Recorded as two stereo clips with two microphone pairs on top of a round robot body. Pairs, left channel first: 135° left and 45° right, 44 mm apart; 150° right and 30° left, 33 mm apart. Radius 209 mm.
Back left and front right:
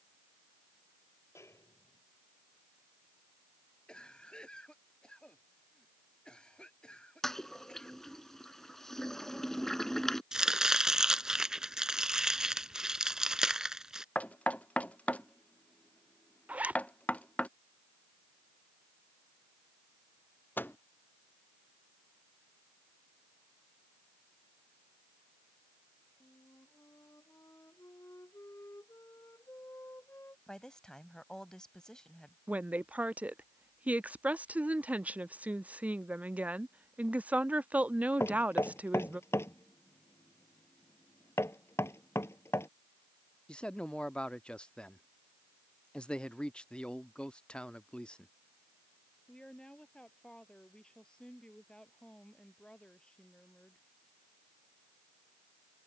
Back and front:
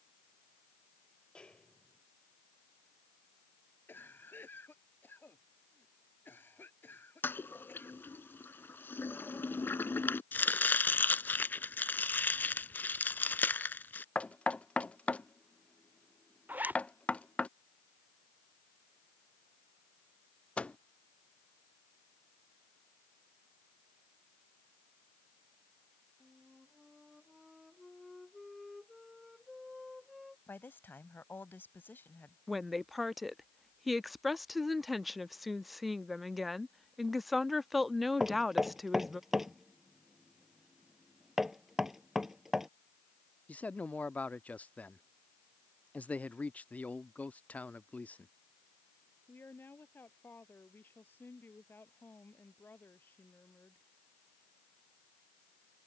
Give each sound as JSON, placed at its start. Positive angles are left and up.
{"t": 1.4, "sound": "a snare drum", "azimuth_deg": 150}
{"t": 3.9, "sound": "a cough", "azimuth_deg": -150}
{"t": 7.2, "sound": "a toilet flushing", "azimuth_deg": -140}
{"t": 10.3, "sound": "chopping", "azimuth_deg": -120}
{"t": 14.2, "sound": "knocking", "azimuth_deg": -175}
{"t": 16.5, "sound": "a zipper", "azimuth_deg": 10}
{"t": 20.6, "sound": "a microwave", "azimuth_deg": 170}
{"t": 26.2, "sound": "a flute", "azimuth_deg": 120}
{"t": 30.5, "sound": "a woman speaking", "azimuth_deg": -145}
{"t": 32.5, "sound": "a woman speaking", "azimuth_deg": -60}
{"t": 38.2, "sound": "knocking", "azimuth_deg": 115}
{"t": 43.5, "sound": "a man speaking", "azimuth_deg": -155}
{"t": 49.3, "sound": "a woman speaking", "azimuth_deg": -150}